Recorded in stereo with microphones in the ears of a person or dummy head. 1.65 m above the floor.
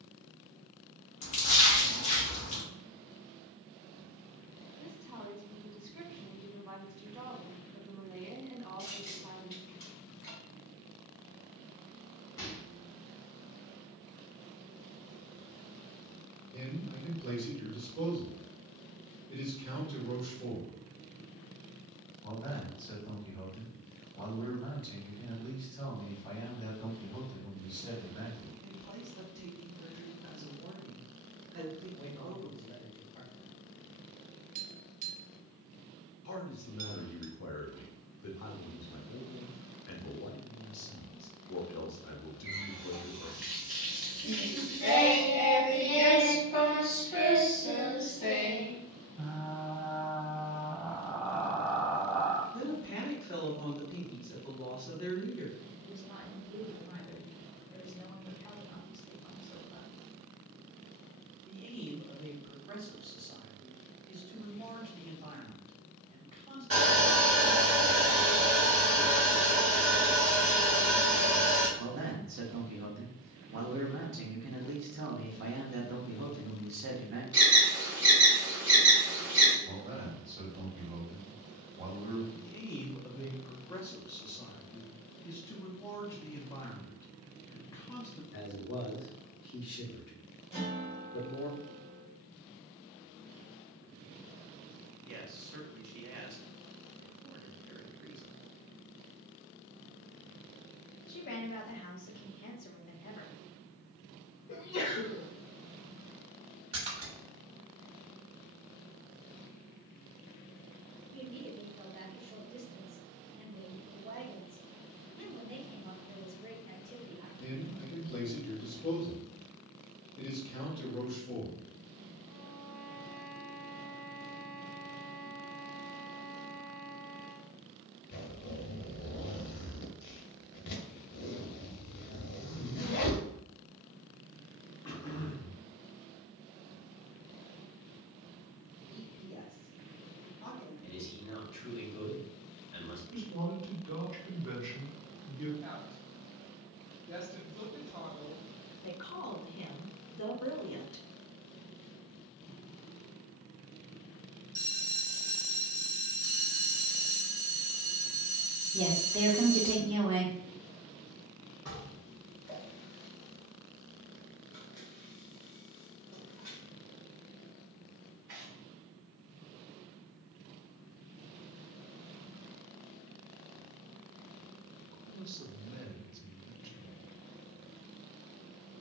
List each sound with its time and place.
1.2 s a splash: 30° left (ahead or behind), 0.6 m
4.8 s a woman speaking: 5° right (ahead or behind), 1.4 m
8.8 s crushing: 20° left (ahead or behind), 1.1 m
12.4 s a microwave: 20° left (ahead or behind), 0.6 m
16.5 s a man speaking: 30° right (ahead or behind), 1.7 m
22.2 s a man speaking: 25° left (ahead or behind), 1.4 m
28.6 s a woman speaking: 65° right (ahead or behind), 0.6 m
31.5 s a man speaking: 25° left (ahead or behind), 0.9 m
34.5 s tapping: 50° right (ahead or behind), 0.6 m
36.2 s a man speaking: 80° left, 0.7 m
42.4 s a running tap: 10° right (ahead or behind), 0.7 m
44.2 s singing: 40° left (ahead or behind), 1.0 m
49.2 s frying: centre (ahead or behind), 0.7 m
52.5 s a woman speaking: 20° left (ahead or behind), 1.6 m
55.8 s a woman speaking: 5° right (ahead or behind), 1.9 m
61.4 s a man speaking: 35° right (ahead or behind), 1.8 m
66.7 s sawing: 35° right (ahead or behind), 1.6 m
71.8 s a man speaking: 55° right (ahead or behind), 0.6 m
77.3 s an alarm: 20° right (ahead or behind), 0.9 m
79.6 s a man speaking: 35° right (ahead or behind), 2.0 m
82.3 s a man speaking: 15° left (ahead or behind), 0.5 m
88.3 s a man speaking: 55° left (ahead or behind), 0.7 m
90.5 s a guitar: 5° right (ahead or behind), 1.6 m
95.1 s a man speaking: 50° right (ahead or behind), 0.7 m
101.1 s a woman speaking: 45° left (ahead or behind), 0.7 m
104.5 s a sneeze: 70° left (ahead or behind), 0.7 m
106.7 s a splash: 30° right (ahead or behind), 1.1 m
111.1 s a woman speaking: 30° right (ahead or behind), 1.3 m
117.4 s a man speaking: 25° left (ahead or behind), 1.0 m
122.3 s a violin: 45° left (ahead or behind), 0.7 m
128.1 s a zipper: 50° left (ahead or behind), 0.6 m
134.8 s throat clearing: 20° left (ahead or behind), 0.6 m
138.9 s a man speaking: 35° left (ahead or behind), 1.2 m
140.8 s a man speaking: 30° left (ahead or behind), 1.3 m
143.1 s a man speaking: 50° right (ahead or behind), 1.2 m
145.6 s a woman speaking: centre (ahead or behind), 0.7 m
148.8 s a woman speaking: 70° left (ahead or behind), 0.8 m
154.6 s a bell: 55° right (ahead or behind), 0.8 m
156.2 s a bell: 30° right (ahead or behind), 1.4 m
158.7 s a woman speaking: 25° right (ahead or behind), 0.6 m
161.7 s dishes clattering: 5° left (ahead or behind), 0.9 m
168.3 s tearing paper: 40° right (ahead or behind), 0.7 m
174.8 s a man speaking: 55° right (ahead or behind), 0.5 m